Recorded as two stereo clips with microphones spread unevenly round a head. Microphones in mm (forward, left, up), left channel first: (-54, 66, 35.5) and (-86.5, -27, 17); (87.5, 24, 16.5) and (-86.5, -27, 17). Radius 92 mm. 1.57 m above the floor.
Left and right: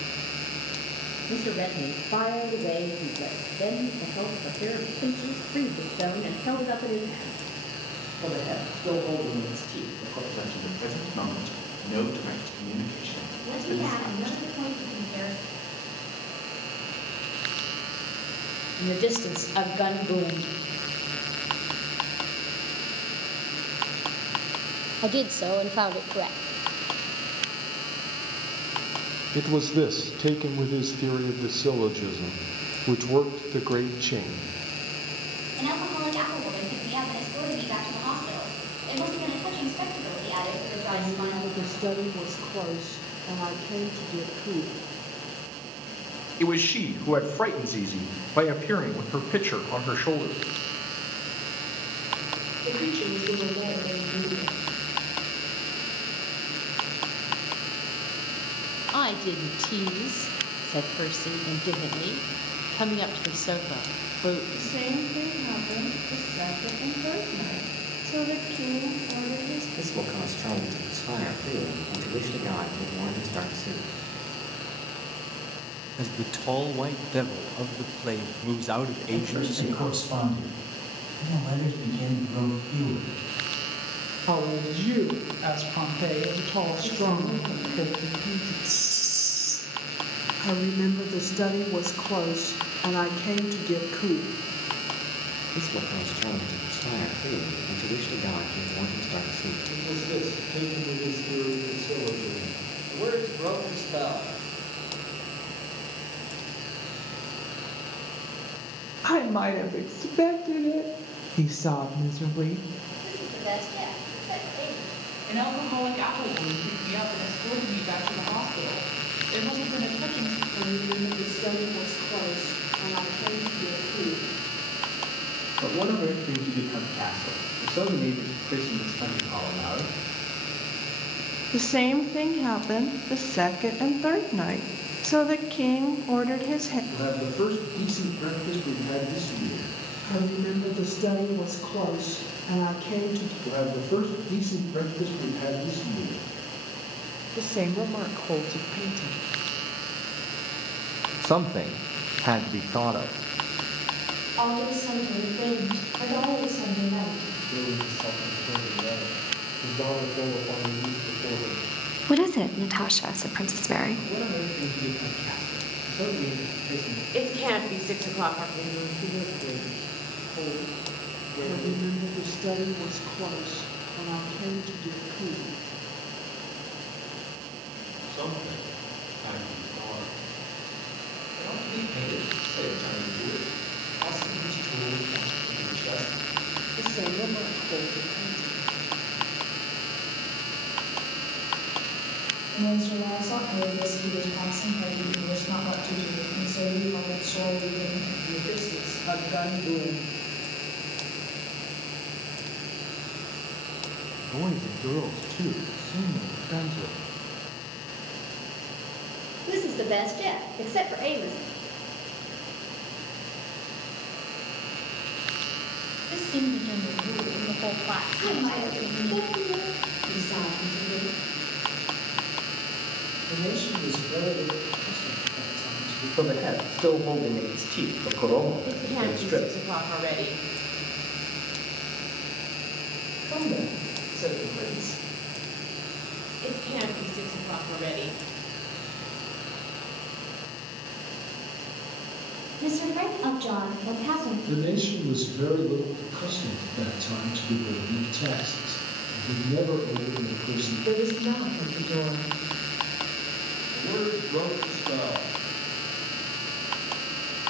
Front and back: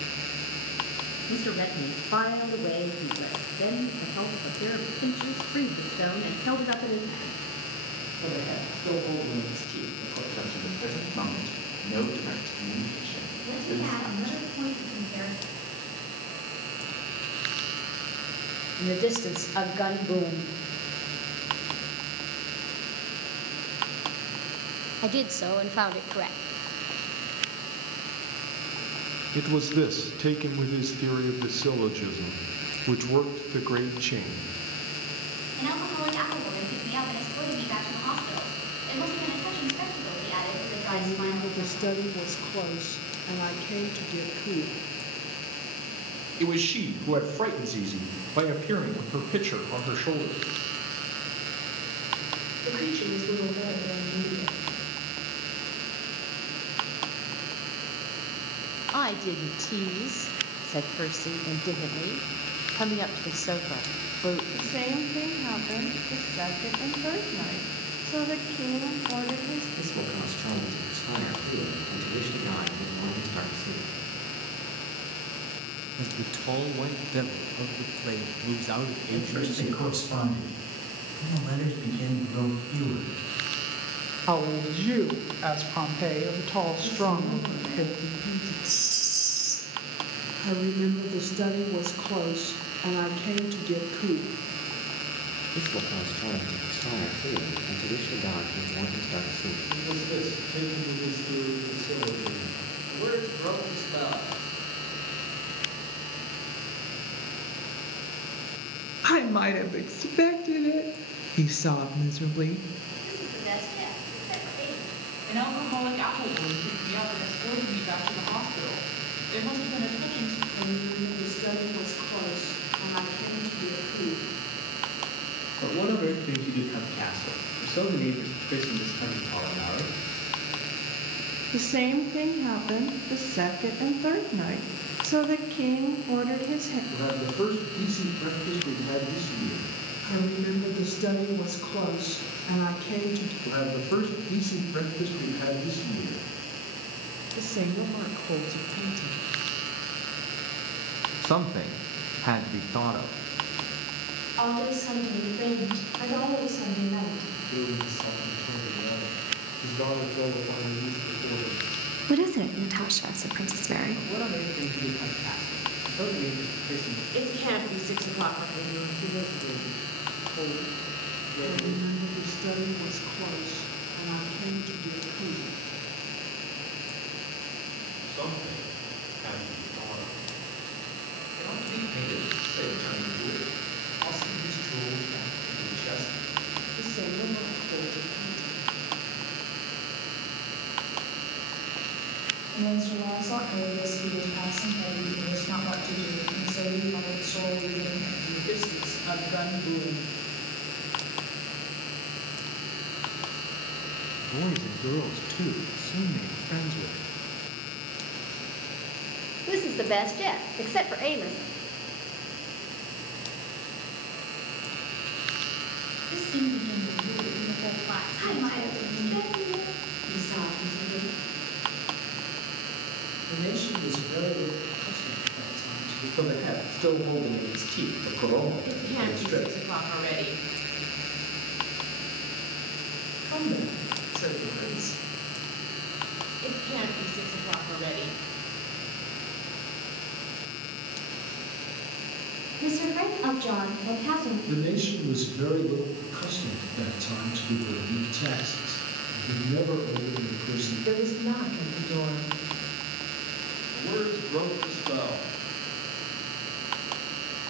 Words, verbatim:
Mister Redney filed away as he read. Then, with the help of a pair of pincers, freed the stone and held it up in his hand. For the head still holding in its teeth the represents in the present moment no direct communication. Let me add another point of comparison. In the distance, a gun boomed. I did so and found it correct. It was this, taken with his theory of the syllogism, which worked the great chain. An alcoholic apple woman picked me up and escorted me back to the hospital. It must have been a touching spectacle, he added, with a dry smile. The study was close, and I came to give coup. It was she who had frightened Zizi by appearing with her pitcher on her shoulder. The creature was little more than immediate. I didn't tease, said Percy indignantly, coming up to the sofa. Both. The same thing happened the second and third night, so the king ordered his... This will cause Charlie to perspire freely and to wish to God he had worn his dark suit. As the tall white bevel of the plane moves out of Asia's... They corresponded. Then the letters began to grow fewer. How old is you? Asked Pompey of a tall, strong woman hidden in the paintings. I remember the study was close, and I came to give coup. This will cause Charlie to perspire freely and to wish to God he had worn his dark suit. It was this, taken with his theory of the syllogism. The words broke the spell. I might have expected it, he sobbed miserably. This is the best yet, except for Avery. An alcoholic apple woman picked me up and escorted me back to the hospital. It must have been a touching... I remember the study was close, and I came to give coup. But what on earth brings you to Cub Castle? Or so the neighbors have christened this funny column, Mallory. The same thing happened the second and third night, so the king ordered his head... We'll have the first decent breakfast we've had this year. I remember the study was close, and I came to... We'll have the first decent breakfast we've had this year. The same remark holds of painting. Something had to be thought of. Autumn Sunday rained, and all of Sunday night. Billy was sulking, turning red. His daughter fell upon her knees before him. What is it, Natasha? Said Princess Mary. But what on earth brings you to Cub Castle? Or so the neighbors have christened this... It can't be six o'clock, Marquis. She was great. Cold. I remember the study was close, and I came to give coup. Something had to be thought of. It ought to be painted, said Johnny Jewett, tossing his tools back into the chest. The same remark holds of painting. And when Sir Launcelot heard this, he was passing heavy and wist not what to do, and so departed sore weeping. In the distance, a gun boomed. Boys and girls, too, soon made friends with him. This is the best yet, except for Averson. This seemed the general rule in the whole class. I might have expected it, he sobbed miserably. The nation was very accustomed at that time to the... For the head, still holding in its teeth the coromo that had been stripped. It can't be six o'clock already. Come then, said the prince. It can't be six o'clock already. Mister Frank Upjohn of Castle. The nation was very little accustomed at that time to the burden of taxes, and had never opened their purses. There was a knock at the door. The words broke the spell.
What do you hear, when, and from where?
1.3 s a woman speaking: 35° left, 0.7 m
8.2 s a man speaking: 160° right, 2.5 m
10.3 s a man speaking: 85° left, 2 m
13.4 s a woman speaking: 120° right, 3.5 m
18.8 s a woman speaking: 90° left, 1.3 m
25.0 s a woman speaking: 155° right, 0.5 m
29.4 s a man speaking: 160° right, 0.9 m
35.6 s a woman speaking: 140° right, 4 m
40.8 s a woman speaking: 35° right, 0.7 m
46.4 s a man speaking: 140° left, 1.2 m
52.6 s a woman speaking: 130° right, 4.5 m
58.9 s a woman speaking: 90° left, 0.6 m
64.5 s a woman speaking: 80° right, 1.1 m
69.8 s a man speaking: 165° right, 1.8 m
76.0 s a man speaking: 170° left, 0.8 m
79.1 s a man speaking: 145° right, 3.5 m
84.3 s a woman speaking: 80° right, 1.0 m
86.8 s a woman speaking: 35° left, 1.1 m
88.7 s a rattle: 115° right, 3 m
90.4 s a woman speaking: 135° left, 1.3 m
95.5 s a man speaking: 80° left, 1.2 m
99.7 s a man speaking: 115° right, 3 m
102.9 s a man speaking: 150° right, 3 m
109.0 s a woman speaking: 20° left, 0.6 m
113.0 s a woman speaking: 150° right, 3 m
115.3 s a woman speaking: 100° right, 3.5 m
120.5 s a woman speaking: 20° left, 3 m
125.6 s a man speaking: 35° right, 1.9 m
131.5 s a woman speaking: 150° left, 0.7 m
136.9 s a man speaking: 85° left, 2.5 m
140.0 s a woman speaking: 55° left, 1.9 m
143.4 s a man speaking: 30° left, 2.5 m
147.3 s a woman speaking: 170° left, 1.0 m
151.2 s a man speaking: 175° right, 0.6 m
154.4 s a woman speaking: 135° right, 5 m
157.5 s a man speaking: straight ahead, 2 m
162.1 s a woman speaking: 150° left, 0.7 m
163.9 s a man speaking: 85° right, 1.8 m
167.1 s a woman speaking: 170° left, 1.9 m
168.6 s a woman speaking: 35° left, 2.5 m
171.4 s a woman speaking: 155° right, 1.7 m
178.1 s a man speaking: 120° right, 5 m
181.4 s a man speaking: 125° right, 4.5 m
186.8 s a woman speaking: 175° right, 2 m
192.5 s a woman speaking: 90° left, 4 m
198.2 s a woman speaking: 30° left, 2.5 m
204.2 s a man speaking: 30° right, 0.8 m
209.5 s a woman speaking: 70° right, 1.1 m
216.1 s a woman speaking: 170° left, 2 m
218.2 s a woman speaking: 50° left, 3.5 m
223.3 s a man speaking: 140° right, 4 m
226.2 s a man speaking: straight behind, 1.7 m
228.6 s a woman speaking: 165° right, 1.7 m
233.2 s a woman speaking: 5° right, 2.5 m
236.4 s a woman speaking: 100° right, 1.7 m
242.6 s a woman speaking: 115° right, 3 m
244.5 s a man speaking: 145° right, 4 m
250.8 s a woman speaking: 120° right, 5 m
253.7 s a man speaking: 95° right, 3.5 m